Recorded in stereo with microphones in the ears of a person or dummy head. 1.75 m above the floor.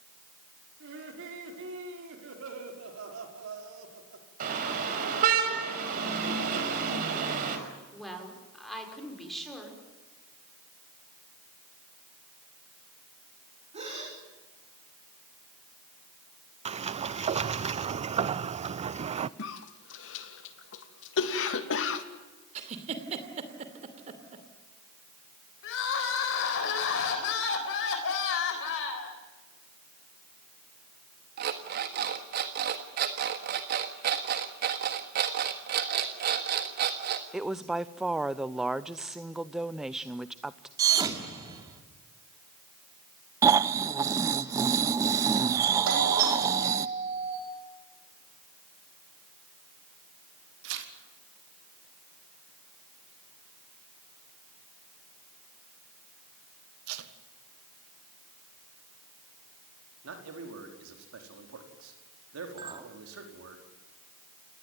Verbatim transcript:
Well, I couldn't be sure. It was by far the largest single donation which up to Not every word is of special importance. Therefore, only certain words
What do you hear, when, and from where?
0.8 s laughter: 70° right (ahead or behind), 6 m; by 4.3 s 90° right, 5.5 m
4.4 s a car horn: 50° right (ahead or behind), 5.5 m
7.9 s a woman speaking: centre (ahead or behind), 6 m
13.7 s a gasp: 30° right (ahead or behind), 6.5 m
16.6 s a sliding door: 30° right (ahead or behind), 0.6 m
19.4 s a cough: 70° left (ahead or behind), 2.5 m
22.6 s a giggle: 40° right (ahead or behind), 2.5 m
25.6 s crying: 70° left (ahead or behind), 4 m
31.4 s an alarm clock: 40° right (ahead or behind), 1.4 m
37.3 s a woman speaking: centre (ahead or behind), 0.5 m
40.8 s a thud: 20° right (ahead or behind), 1.8 m
43.4 s snoring: 20° right (ahead or behind), 0.7 m
45.9 s a doorbell: 70° right (ahead or behind), 5.5 m
50.6 s tearing paper: 70° right (ahead or behind), 3.5 m
56.9 s tape being pulled: 85° right, 1.9 m
60.0 s a man speaking: 85° right, 5 m
62.6 s a clink: 30° right (ahead or behind), 1.9 m